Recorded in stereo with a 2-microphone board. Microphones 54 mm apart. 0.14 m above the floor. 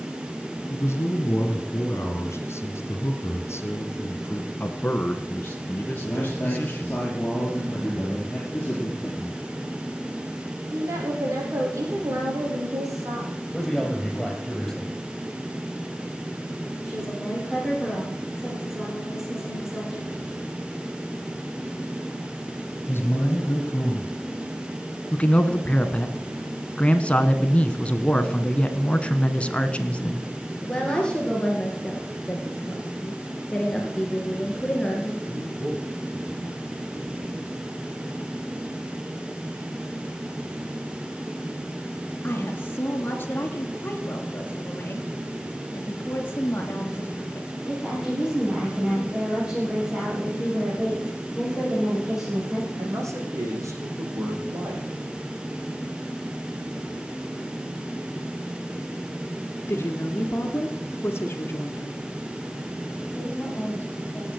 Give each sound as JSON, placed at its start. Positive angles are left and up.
{"t": 0.7, "sound": "a man speaking", "side_deg": 50, "distance_m": 2.5}
{"t": 4.6, "sound": "a man speaking", "side_deg": 30, "distance_m": 1.3}
{"t": 6.0, "sound": "a man speaking", "side_deg": 20, "distance_m": 4.5}
{"t": 10.7, "sound": "a woman speaking", "side_deg": -75, "distance_m": 5.5}
{"t": 13.5, "sound": "a man speaking", "side_deg": 0, "distance_m": 3.5}
{"t": 16.8, "sound": "a woman speaking", "side_deg": -10, "distance_m": 9.5}
{"t": 22.9, "sound": "a man speaking", "side_deg": 40, "distance_m": 2.0}
{"t": 25.1, "sound": "a man speaking", "side_deg": 25, "distance_m": 1.3}
{"t": 30.6, "sound": "a woman speaking", "side_deg": 15, "distance_m": 2.5}
{"t": 35.2, "sound": "a man speaking", "side_deg": -35, "distance_m": 6.0}
{"t": 42.2, "sound": "a woman speaking", "side_deg": 35, "distance_m": 2.5}
{"t": 47.6, "sound": "a woman speaking", "side_deg": -10, "distance_m": 7.5}
{"t": 52.8, "sound": "a man speaking", "side_deg": -70, "distance_m": 5.5}
{"t": 59.7, "sound": "a woman speaking", "side_deg": 45, "distance_m": 1.6}
{"t": 63.1, "sound": "a woman speaking", "side_deg": 25, "distance_m": 6.5}